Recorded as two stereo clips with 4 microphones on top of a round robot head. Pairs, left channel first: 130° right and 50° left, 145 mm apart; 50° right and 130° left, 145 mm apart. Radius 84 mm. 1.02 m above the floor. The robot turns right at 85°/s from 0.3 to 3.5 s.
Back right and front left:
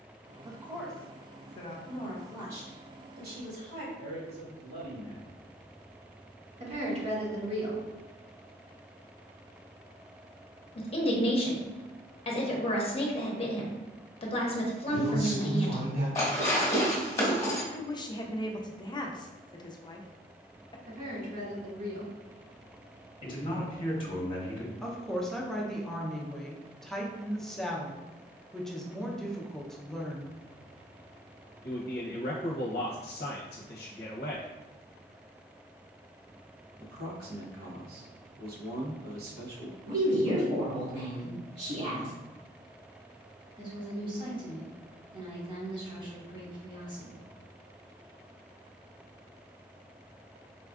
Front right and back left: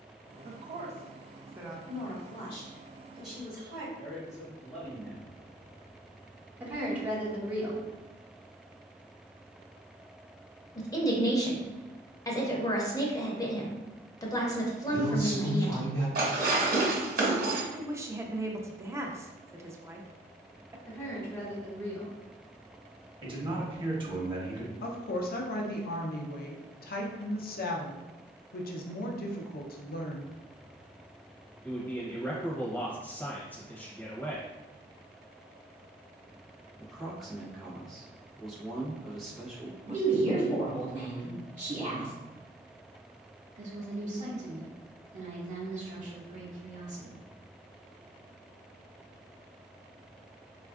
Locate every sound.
0.5 s a woman speaking: 105° left, 0.6 m; by 1.8 s 140° right, 0.6 m
1.9 s a woman speaking: 75° right, 2.0 m; by 3.9 s 65° left, 2.0 m
4.0 s a man speaking: 40° left, 1.9 m
6.6 s a woman speaking: 55° left, 1.0 m
10.8 s a woman speaking: 105° right, 0.8 m
14.8 s a man speaking: 25° left, 1.8 m
16.1 s dishes clattering: 160° left, 1.0 m
17.7 s a woman speaking: 170° right, 0.5 m
20.9 s a woman speaking: 25° left, 1.3 m
23.2 s a man speaking: straight behind, 0.9 m
24.8 s a woman speaking: 40° right, 0.5 m
31.6 s a man speaking: 125° right, 0.6 m
36.8 s a man speaking: 40° left, 0.9 m
39.9 s a woman speaking: 80° left, 1.9 m
43.6 s a woman speaking: 105° left, 1.3 m